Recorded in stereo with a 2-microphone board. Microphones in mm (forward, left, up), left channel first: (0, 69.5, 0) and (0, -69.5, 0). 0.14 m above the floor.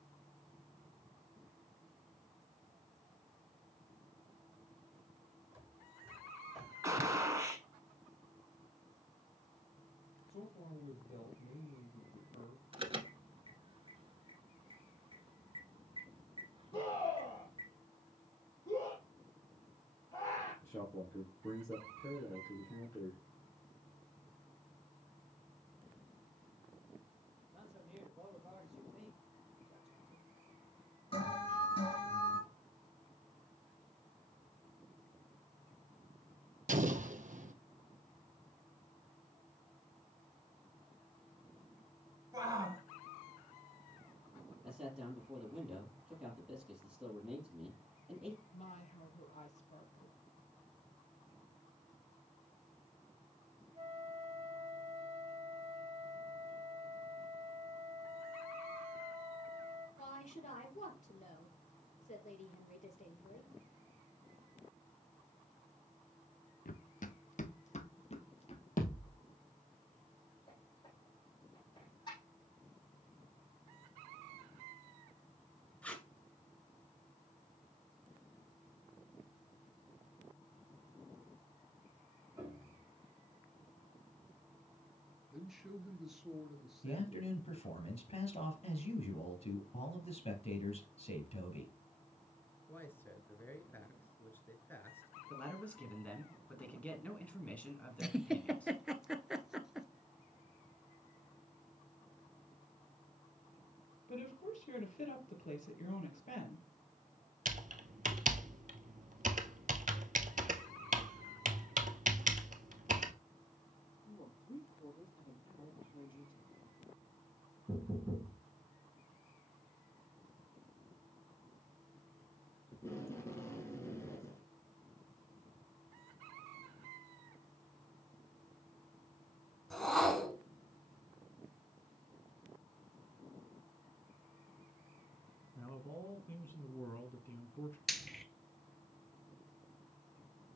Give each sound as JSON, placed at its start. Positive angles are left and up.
{"t": 5.5, "sound": "footsteps", "side_deg": -15, "distance_m": 4.5}
{"t": 6.8, "sound": "a gunshot", "side_deg": -20, "distance_m": 0.9}
{"t": 10.3, "sound": "a man speaking", "side_deg": 50, "distance_m": 2.5}
{"t": 12.7, "sound": "an alarm", "side_deg": -40, "distance_m": 1.2}
{"t": 16.7, "sound": "a scream", "side_deg": 30, "distance_m": 4.5}
{"t": 20.6, "sound": "a man speaking", "side_deg": 15, "distance_m": 3.0}
{"t": 27.5, "sound": "a man speaking", "side_deg": -5, "distance_m": 3.5}
{"t": 31.1, "sound": "an alarm", "side_deg": 45, "distance_m": 3.0}
{"t": 36.7, "sound": "an explosion", "side_deg": -70, "distance_m": 0.7}
{"t": 42.3, "sound": "a shout", "side_deg": -30, "distance_m": 2.5}
{"t": 44.6, "sound": "a man speaking", "side_deg": -5, "distance_m": 4.0}
{"t": 48.5, "sound": "a woman speaking", "side_deg": 55, "distance_m": 3.0}
{"t": 53.8, "sound": "a flute", "side_deg": -25, "distance_m": 3.0}
{"t": 60.0, "sound": "a woman speaking", "side_deg": 60, "distance_m": 3.5}
{"t": 66.7, "sound": "running footsteps", "side_deg": 80, "distance_m": 0.9}
{"t": 68.8, "sound": "a thud", "side_deg": 75, "distance_m": 2.5}
{"t": 70.5, "sound": "a squeak", "side_deg": 30, "distance_m": 5.0}
{"t": 75.8, "sound": "tape being pulled", "side_deg": 10, "distance_m": 2.0}
{"t": 82.4, "sound": "a piano", "side_deg": -20, "distance_m": 3.0}
{"t": 85.3, "sound": "a man speaking", "side_deg": 0, "distance_m": 2.0}
{"t": 86.8, "sound": "a man speaking", "side_deg": 50, "distance_m": 2.5}
{"t": 92.7, "sound": "a man speaking", "side_deg": 15, "distance_m": 1.8}
{"t": 95.3, "sound": "a man speaking", "side_deg": 10, "distance_m": 1.7}
{"t": 98.0, "sound": "a giggle", "side_deg": -5, "distance_m": 0.7}
{"t": 104.1, "sound": "a woman speaking", "side_deg": 65, "distance_m": 3.0}
{"t": 107.5, "sound": "typing on a keyboard", "side_deg": -70, "distance_m": 0.8}
{"t": 114.0, "sound": "a woman speaking", "side_deg": 35, "distance_m": 4.5}
{"t": 117.7, "sound": "knocking", "side_deg": 0, "distance_m": 2.0}
{"t": 122.7, "sound": "tape being pulled", "side_deg": 20, "distance_m": 1.1}
{"t": 129.7, "sound": "a whoosh", "side_deg": 0, "distance_m": 1.1}
{"t": 135.6, "sound": "a man speaking", "side_deg": 20, "distance_m": 1.2}
{"t": 137.9, "sound": "frying", "side_deg": 0, "distance_m": 0.8}